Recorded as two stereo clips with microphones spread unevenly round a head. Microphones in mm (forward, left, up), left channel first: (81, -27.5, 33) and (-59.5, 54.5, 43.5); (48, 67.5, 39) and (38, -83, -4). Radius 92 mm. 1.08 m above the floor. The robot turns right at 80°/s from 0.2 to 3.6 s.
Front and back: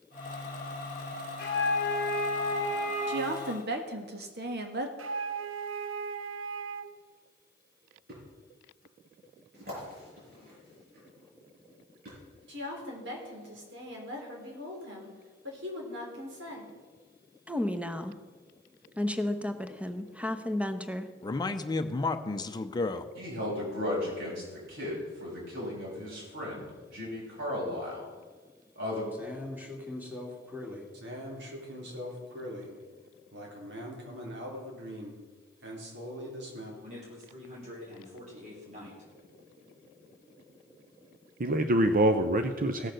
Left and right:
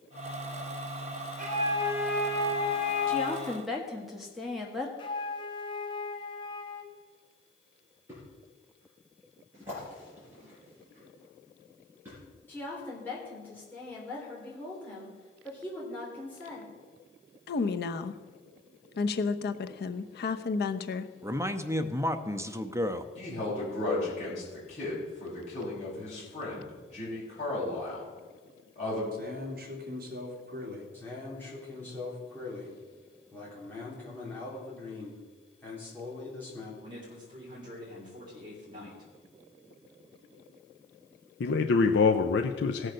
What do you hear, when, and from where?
1.4 s a flute: 55° right, 3.5 m; by 3.4 s 100° left, 3.5 m
3.1 s a woman speaking: 135° left, 1.6 m; by 4.9 s straight behind, 1.6 m
5.0 s a flute: 150° left, 0.7 m
8.1 s a thud: 175° right, 5.5 m
12.5 s a woman speaking: 170° left, 3.5 m
17.5 s a woman speaking: 65° left, 0.9 m
21.2 s a man speaking: 70° right, 0.7 m
23.1 s a man speaking: 145° left, 5.5 m
29.1 s a man speaking: 130° right, 2.5 m
30.9 s a man speaking: 170° left, 3.5 m
36.8 s a man speaking: 160° right, 3 m
41.4 s a man speaking: 115° left, 0.6 m